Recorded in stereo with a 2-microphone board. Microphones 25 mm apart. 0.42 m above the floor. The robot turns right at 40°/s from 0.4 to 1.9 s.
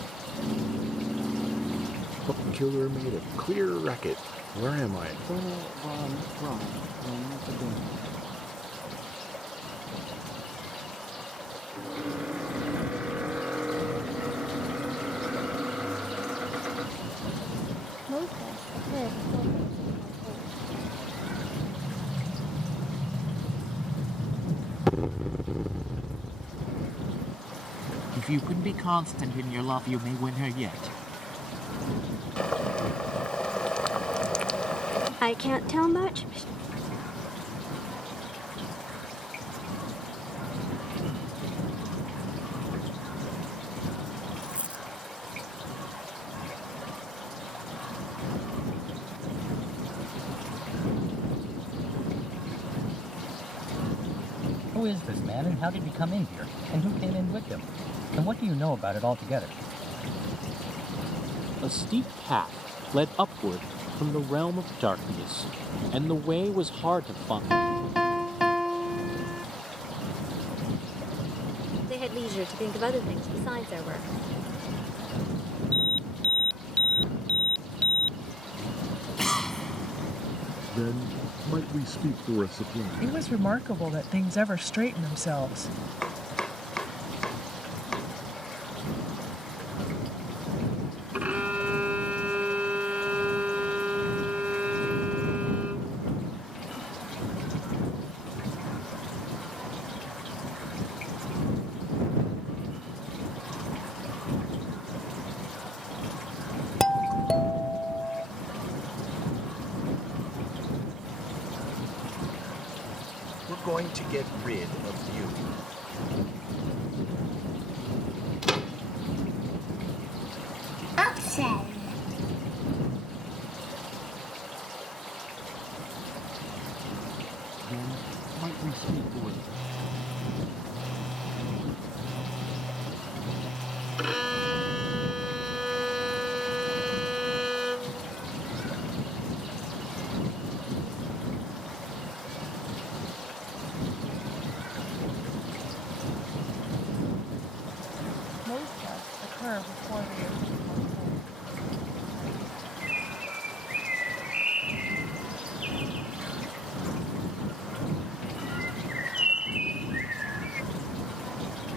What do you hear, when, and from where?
2.3 s a man speaking: 15° right (ahead or behind)
5.2 s a man speaking: 10° right (ahead or behind)
11.8 s a squeak: 75° right (ahead or behind)
18.1 s a woman speaking: 15° right (ahead or behind)
21.6 s an explosion: 5° right (ahead or behind)
28.1 s a woman speaking: 35° right (ahead or behind)
32.4 s boiling: 45° left (ahead or behind)
35.2 s a woman speaking: 35° left (ahead or behind)
44.4 s a dropped coin: 60° right (ahead or behind)
54.8 s a man speaking: 55° right (ahead or behind)
61.6 s a man speaking: 40° right (ahead or behind)
67.5 s a piano: 15° right (ahead or behind)
71.9 s a woman speaking: 15° right (ahead or behind)
75.7 s an alarm: 45° left (ahead or behind)
79.2 s an explosion: 15° left (ahead or behind)
80.7 s a man speaking: centre (ahead or behind)
83.0 s a woman speaking: 15° right (ahead or behind)
86.0 s chopping: 30° left (ahead or behind)
91.1 s a violin: 70° right (ahead or behind)
106.8 s a doorbell: 20° left (ahead or behind)
113.5 s a man speaking: 25° left (ahead or behind)
118.4 s a microwave: 15° right (ahead or behind)
121.0 s a child speaking: 15° right (ahead or behind)
127.7 s a man speaking: 75° right (ahead or behind)
129.4 s a phone buzzing: 5° left (ahead or behind)
134.0 s a violin: 20° right (ahead or behind)
148.4 s a woman speaking: 55° left (ahead or behind)
152.8 s a bird: 55° right (ahead or behind)